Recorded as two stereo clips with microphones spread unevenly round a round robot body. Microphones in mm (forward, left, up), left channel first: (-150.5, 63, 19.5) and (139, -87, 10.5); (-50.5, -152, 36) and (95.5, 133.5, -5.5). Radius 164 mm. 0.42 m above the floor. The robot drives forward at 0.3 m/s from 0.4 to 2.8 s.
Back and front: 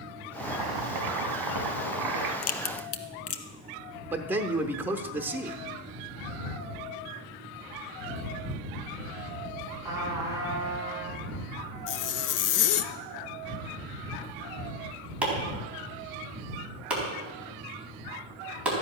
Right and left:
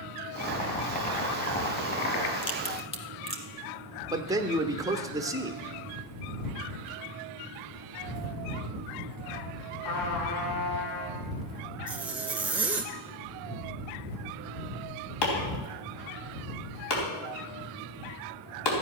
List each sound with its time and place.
0.4 s boiling: 45° right, 2.5 m; by 2.3 s 60° right, 2.5 m
2.4 s a crack: 170° left, 1.0 m
4.1 s a man speaking: 40° left, 0.7 m
9.8 s a trumpet: 110° right, 4.5 m
11.9 s a zipper: 140° left, 0.6 m
15.2 s chopping: 115° right, 4 m